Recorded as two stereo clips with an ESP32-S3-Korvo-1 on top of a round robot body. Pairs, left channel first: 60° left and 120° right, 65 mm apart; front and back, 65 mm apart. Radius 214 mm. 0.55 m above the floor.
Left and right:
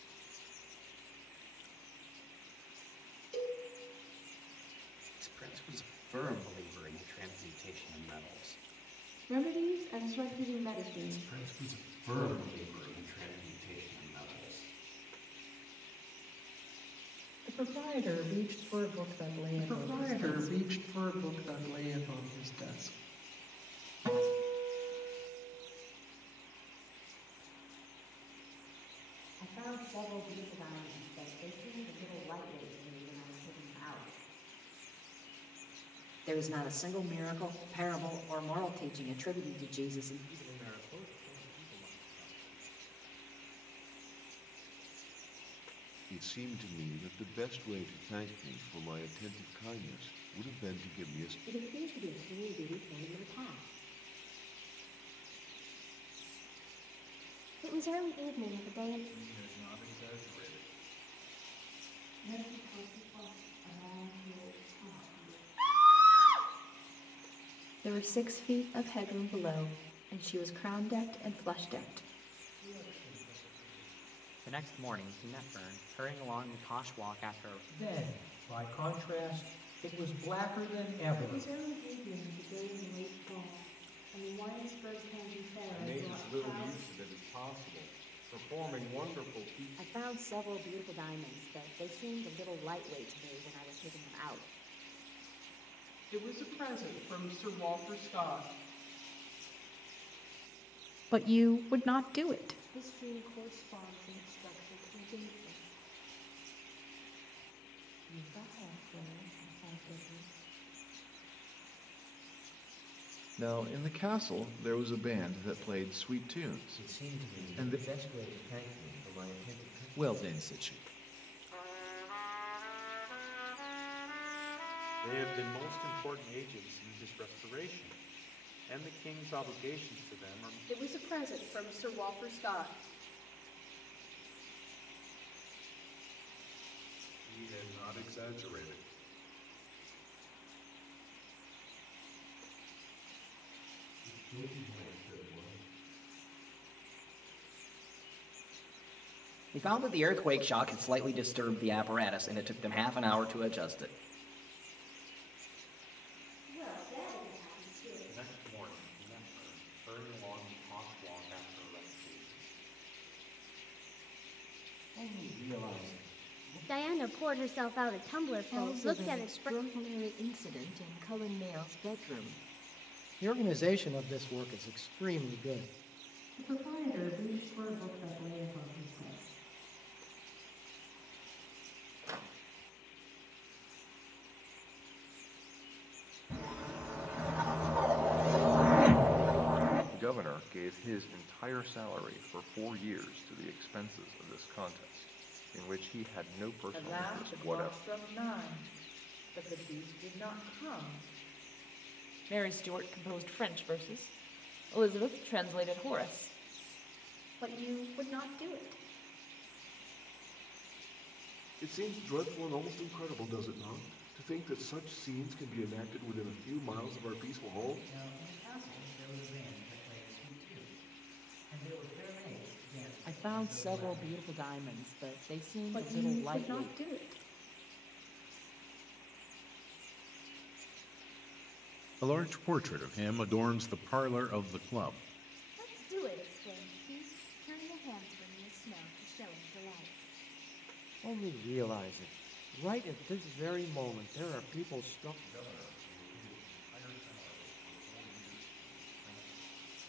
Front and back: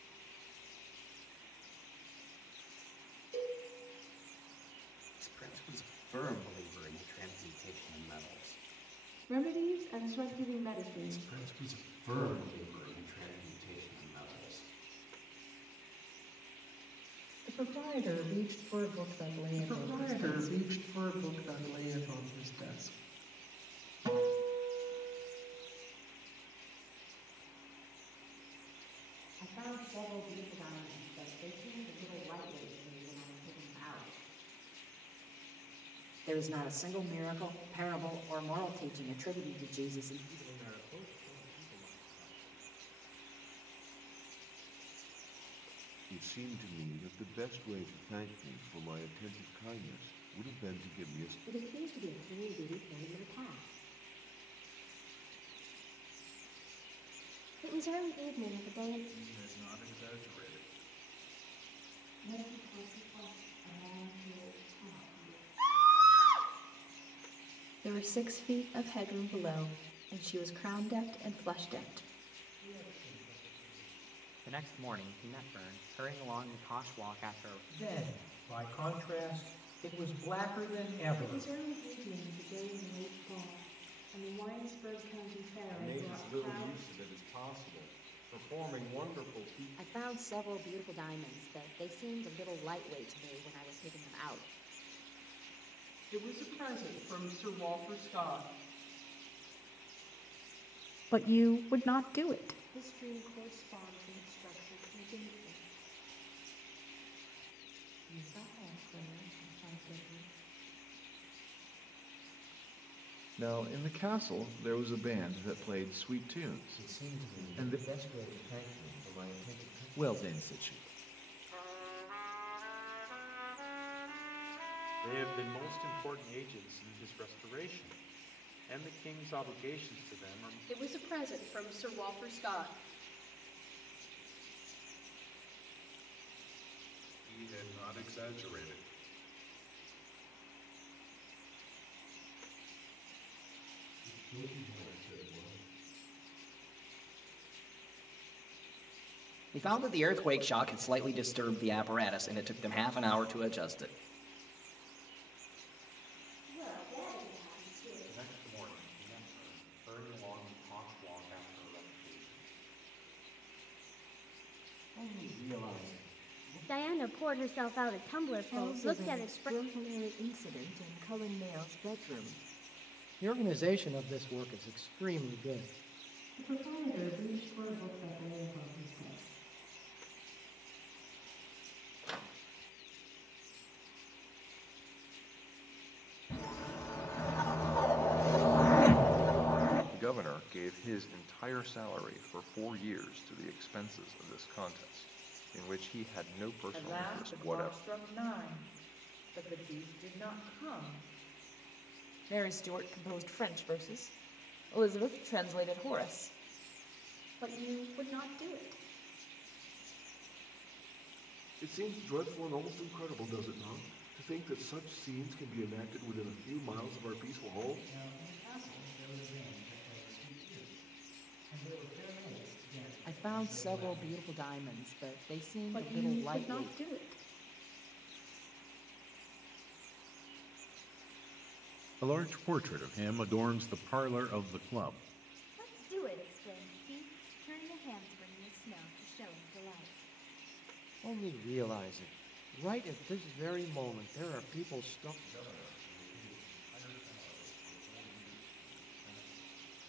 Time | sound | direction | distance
3.3 | a cowbell | 140° left | 6 m
5.2 | a man speaking | 45° right | 1.3 m
9.3 | a woman speaking | 150° right | 2 m
11.1 | a man speaking | 175° right | 6.5 m
17.4 | a woman speaking | 175° right | 3 m
19.6 | a woman speaking | 160° left | 5.5 m
24.1 | a guitar | 160° right | 3 m
29.4 | a woman speaking | 120° left | 4 m
36.3 | a woman speaking | 140° left | 2 m
40.3 | a man speaking | straight behind | 3 m
46.1 | a man speaking | 135° left | 0.9 m
51.5 | a woman speaking | 175° right | 2.0 m
57.6 | a woman speaking | 170° right | 1.6 m
59.1 | a man speaking | 95° left | 5 m
62.2 | a woman speaking | 175° right | 8 m
65.6 | a scream | 175° left | 1.6 m
67.8 | a woman speaking | 120° left | 1.4 m
72.6 | a man speaking | 175° left | 5.5 m
74.5 | a man speaking | 135° left | 0.8 m
77.7 | a man speaking | 60° left | 2.0 m
81.2 | a woman speaking | 90° left | 6 m
85.7 | a man speaking | 175° right | 3 m
89.8 | a woman speaking | 95° right | 1.0 m
96.1 | a woman speaking | 120° left | 4.5 m
101.1 | a woman speaking | 25° right | 0.7 m
102.7 | a woman speaking | 85° left | 1.6 m
108.1 | a woman speaking | 95° left | 3 m
113.4 | a man speaking | 170° right | 0.8 m
116.8 | a man speaking | 170° right | 2.5 m
120.0 | a man speaking | 40° right | 0.8 m
121.5 | a trumpet | 125° left | 1.7 m
125.0 | a man speaking | 40° left | 1.4 m
130.7 | a woman speaking | 95° left | 1.9 m
137.3 | a man speaking | 85° left | 2.5 m
144.0 | a man speaking | straight behind | 6.5 m
149.5 | a man speaking | 80° right | 1.0 m
156.5 | a woman speaking | 155° left | 7.5 m
158.1 | a man speaking | 165° left | 3.5 m
164.9 | a man speaking | 120° left | 5 m
166.7 | a woman speaking | 20° right | 0.7 m
168.5 | a woman speaking | 165° left | 1.0 m
173.2 | a man speaking | 130° left | 0.8 m
176.4 | a woman speaking | 175° right | 6.5 m
182.0 | a microwave | 95° right | 0.6 m
186.3 | a whoosh | 55° right | 0.5 m
189.9 | a man speaking | 70° right | 0.8 m
196.7 | a woman speaking | 110° left | 2.5 m
202.3 | a woman speaking | straight ahead | 0.8 m
207.4 | a woman speaking | 175° right | 2 m
211.6 | a man speaking | 130° left | 1.5 m
217.9 | a man speaking | straight behind | 6 m
223.1 | a woman speaking | 65° right | 0.9 m
225.7 | a woman speaking | 60° left | 1.8 m
232.0 | a man speaking | 155° left | 0.6 m
235.6 | a woman speaking | 55° left | 1.1 m
241.0 | a man speaking | 50° left | 0.7 m
245.2 | a man speaking | 175° left | 5.5 m